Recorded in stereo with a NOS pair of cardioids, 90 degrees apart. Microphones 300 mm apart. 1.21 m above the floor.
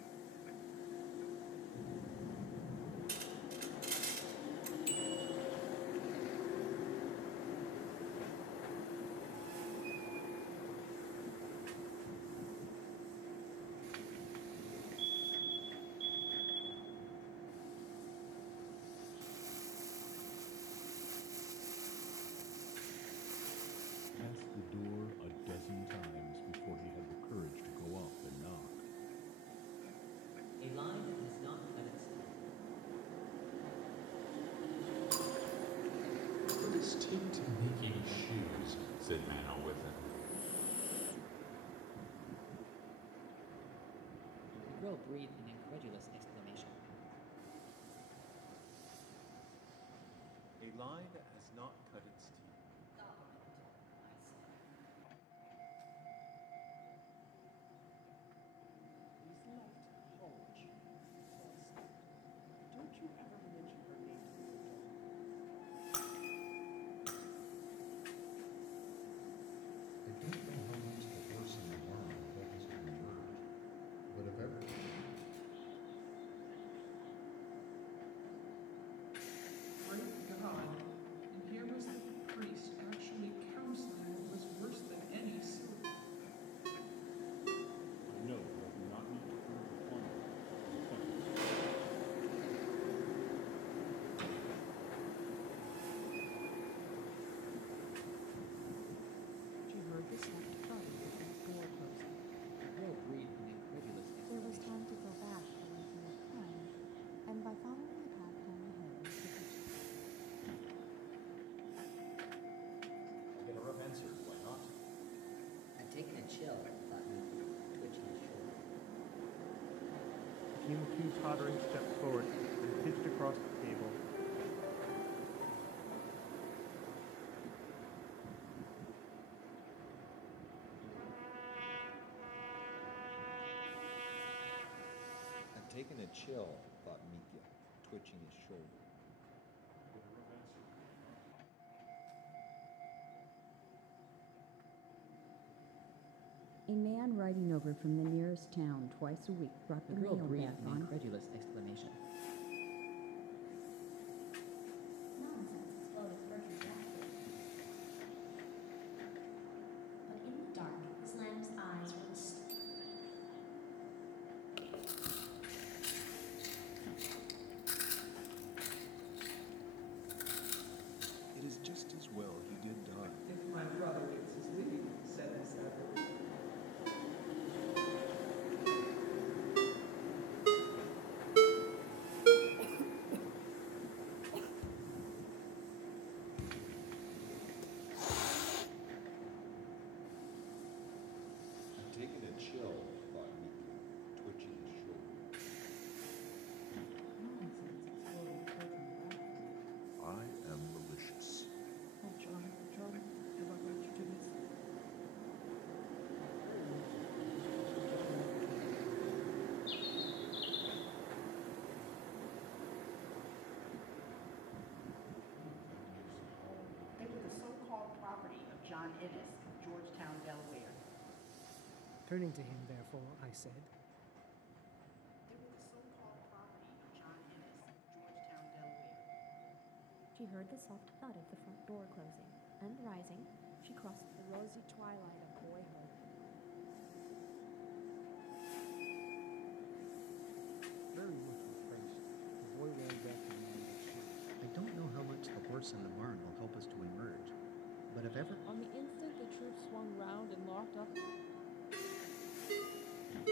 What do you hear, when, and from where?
1.8 s breathing: 50° left, 8 m
3.1 s cutlery clinking: 30° right, 3 m
4.9 s a bicycle bell: 20° right, 3 m
15.0 s a fire alarm: 50° right, 3.5 m
19.2 s crumpling: 10° right, 0.7 m
24.2 s a man speaking: 20° left, 0.7 m
30.6 s a man speaking: 20° right, 4.5 m
35.1 s breaking glass: 60° right, 7 m
36.6 s a man speaking: 15° right, 4 m
40.0 s breathing: 20° left, 0.6 m
44.7 s a man speaking: 20° right, 1.4 m
50.6 s a man speaking: 15° right, 1.9 m
53.0 s a man speaking: 30° right, 8.5 m
59.2 s a woman speaking: 25° left, 3 m
65.9 s breaking glass: 5° left, 5.5 m
70.0 s a man speaking: 35° left, 4.5 m
74.6 s a gunshot: 35° left, 6.5 m
79.8 s a woman speaking: 55° right, 6 m
85.8 s a ringtone: 55° right, 1.1 m
88.1 s a man speaking: 20° left, 1.3 m
91.4 s a gunshot: 45° right, 5 m
94.2 s a door slam: 50° right, 8 m
99.7 s a woman speaking: 70° left, 0.7 m
102.6 s a man speaking: 30° right, 1.2 m
104.3 s a woman speaking: 15° right, 1.1 m
109.7 s ticking: 65° right, 1.5 m
113.3 s a man speaking: 15° left, 6 m
115.8 s a man speaking: 35° right, 3.5 m
120.5 s a man speaking: 5° right, 0.6 m
124.1 s a piano: 40° left, 0.9 m
130.9 s a trumpet: 25° right, 2 m
135.6 s a man speaking: 20° left, 1.3 m
139.8 s a man speaking: 55° right, 3.5 m
146.7 s a woman speaking: 50° right, 0.5 m
149.9 s a man speaking: 40° right, 0.8 m
155.2 s a woman speaking: 25° left, 5 m
160.1 s a woman speaking: 60° left, 8 m
162.5 s a bicycle bell: 10° right, 6.5 m
164.6 s chewing: 60° left, 2.5 m
171.3 s a man speaking: 20° right, 1.1 m
173.3 s a woman speaking: 50° right, 7.5 m
176.0 s a ringtone: 65° right, 1.0 m
182.6 s a cough: 60° right, 1.4 m
184.6 s a thud: 65° left, 1.5 m
187.6 s a hiss: 65° left, 0.5 m
191.8 s a man speaking: 25° right, 3.5 m
197.2 s a woman speaking: 20° left, 9.5 m
200.0 s a man speaking: 10° left, 1.1 m
202.0 s a man speaking: 5° right, 2 m
206.4 s a man speaking: 65° left, 3.5 m
209.7 s a bird: 65° left, 2.5 m
215.3 s a man speaking: 55° left, 9 m
217.0 s a woman speaking: 5° right, 7 m
222.1 s a man speaking: 40° right, 0.6 m
225.3 s a woman speaking: 60° left, 3.5 m
230.2 s a woman speaking: 5° right, 1.3 m
234.2 s a woman speaking: 45° right, 0.8 m
240.9 s a man speaking: 70° right, 0.6 m
244.4 s a man speaking: 50° right, 1.1 m
248.5 s a woman speaking: 15° left, 0.7 m
250.9 s a ringtone: 50° right, 8 m